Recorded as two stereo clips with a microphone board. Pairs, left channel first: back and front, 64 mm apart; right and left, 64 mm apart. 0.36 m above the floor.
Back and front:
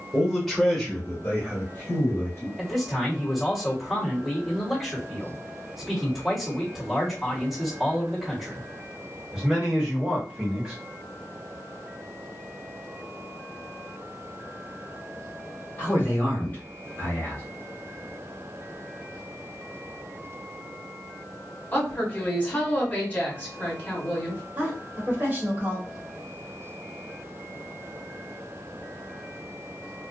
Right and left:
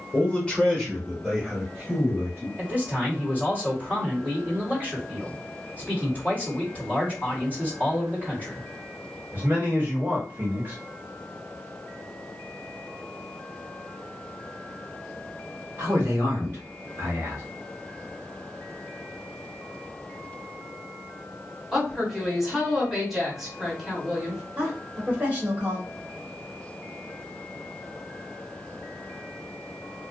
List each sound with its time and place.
0.1 s a man speaking: 75° right, 1.3 m; by 2.5 s 145° left, 1.7 m
2.6 s a man speaking: 80° left, 1.4 m
9.3 s a man speaking: 70° left, 1.3 m
15.8 s a man speaking: 125° left, 1.5 m
21.7 s a woman speaking: 170° left, 1.4 m
24.6 s a woman speaking: 40° left, 1.3 m